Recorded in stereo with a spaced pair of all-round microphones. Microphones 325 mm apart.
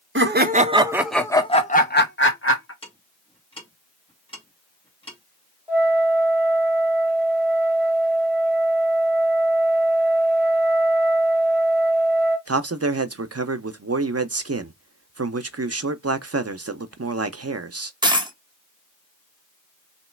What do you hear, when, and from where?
0.1 s laughter: 40° right (ahead or behind), 0.8 m; by 2.7 s 50° left (ahead or behind), 1.1 m
2.8 s ticking: 20° left (ahead or behind), 1.9 m
5.7 s a flute: 5° right (ahead or behind), 1.9 m
12.5 s a man speaking: 55° right (ahead or behind), 0.5 m
18.0 s a dropped coin: 15° right (ahead or behind), 0.6 m